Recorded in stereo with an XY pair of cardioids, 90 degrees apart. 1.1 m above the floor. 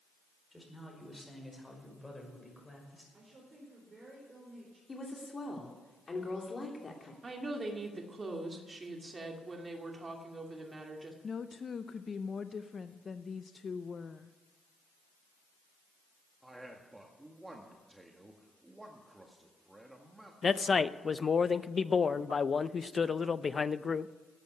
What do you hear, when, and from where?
0.5 s a man speaking: 10° left, 4.5 m; by 3.0 s 15° left, 6 m
3.1 s a woman speaking: 35° right, 5 m
4.9 s a woman speaking: 30° left, 2.5 m
7.2 s a woman speaking: 35° right, 2.5 m
11.2 s a woman speaking: 45° left, 0.6 m
16.4 s a man speaking: 15° right, 1.7 m
20.4 s a man speaking: 40° left, 0.5 m